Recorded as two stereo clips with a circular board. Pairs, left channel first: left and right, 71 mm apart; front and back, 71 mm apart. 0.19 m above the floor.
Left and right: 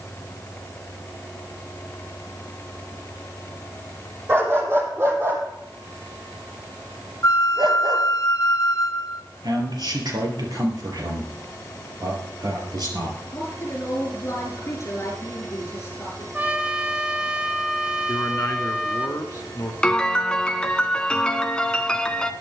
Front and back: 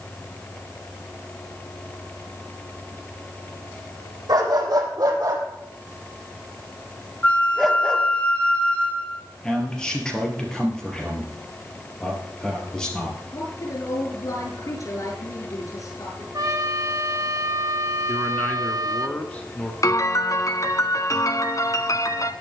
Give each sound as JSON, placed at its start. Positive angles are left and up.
{"t": 4.3, "sound": "a dog barking", "azimuth_deg": -150, "distance_m": 3.5}
{"t": 7.2, "sound": "a flute", "azimuth_deg": 65, "distance_m": 0.7}
{"t": 9.4, "sound": "a man speaking", "azimuth_deg": -80, "distance_m": 4.0}
{"t": 13.3, "sound": "a woman speaking", "azimuth_deg": 40, "distance_m": 9.0}
{"t": 16.3, "sound": "a trumpet", "azimuth_deg": -160, "distance_m": 1.5}
{"t": 18.1, "sound": "a man speaking", "azimuth_deg": 65, "distance_m": 2.5}
{"t": 19.8, "sound": "a piano", "azimuth_deg": 15, "distance_m": 1.0}